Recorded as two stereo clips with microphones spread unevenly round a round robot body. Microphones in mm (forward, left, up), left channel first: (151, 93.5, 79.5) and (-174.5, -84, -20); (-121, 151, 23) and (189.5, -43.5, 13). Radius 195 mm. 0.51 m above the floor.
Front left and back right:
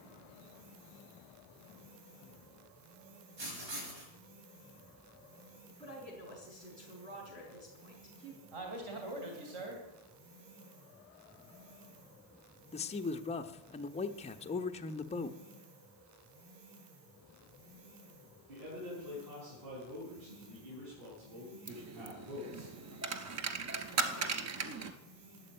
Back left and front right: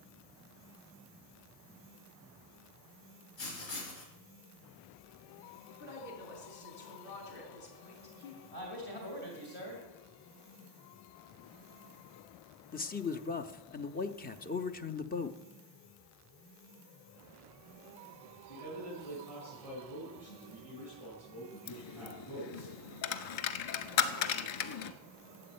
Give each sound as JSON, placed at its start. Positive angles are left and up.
{"t": 3.4, "sound": "writing", "azimuth_deg": 180, "distance_m": 4.0}
{"t": 5.8, "sound": "a woman speaking", "azimuth_deg": 140, "distance_m": 4.5}
{"t": 8.5, "sound": "a man speaking", "azimuth_deg": -145, "distance_m": 2.5}
{"t": 12.7, "sound": "a man speaking", "azimuth_deg": 120, "distance_m": 0.7}
{"t": 18.5, "sound": "a man speaking", "azimuth_deg": -120, "distance_m": 5.5}
{"t": 21.7, "sound": "a dropped coin", "azimuth_deg": 150, "distance_m": 1.0}